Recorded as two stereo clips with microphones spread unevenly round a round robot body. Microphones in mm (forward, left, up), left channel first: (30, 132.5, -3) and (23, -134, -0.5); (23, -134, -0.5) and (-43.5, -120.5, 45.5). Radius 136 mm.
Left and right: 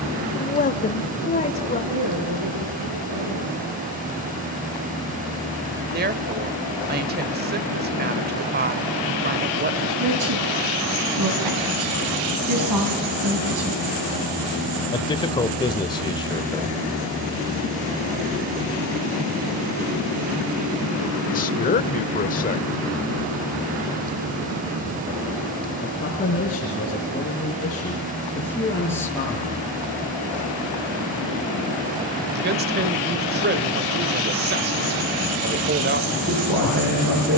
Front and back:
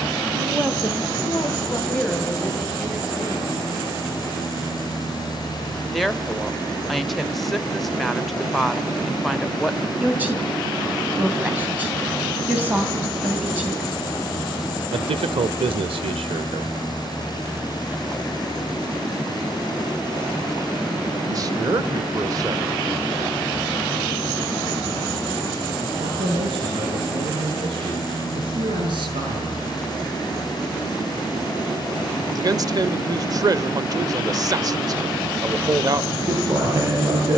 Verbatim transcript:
Yes, yes, clearly. Therefore, I intend to sift this matter to the bottom and find out what. Richard, reflect. Your thoughts over tea. A difficult business, he assured her. It scared me for a second. Affirmation of a heavenly mission appear on a spine. Against him whose tread marches and assassins him, I will hold out my hand.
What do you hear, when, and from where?
0.3 s a woman speaking: 80° left, 0.9 m; by 1.8 s 30° left, 2.5 m
1.9 s a woman speaking: 95° right, 9 m
5.9 s a woman speaking: 50° right, 1.6 m
10.0 s a woman speaking: 105° right, 3.5 m
14.9 s a man speaking: 155° left, 1.1 m
21.3 s a man speaking: 100° left, 1.0 m
25.8 s a man speaking: 155° left, 6.5 m
28.4 s a man speaking: 170° left, 8 m
32.4 s a man speaking: 130° right, 1.4 m
36.1 s a man speaking: 145° right, 8.5 m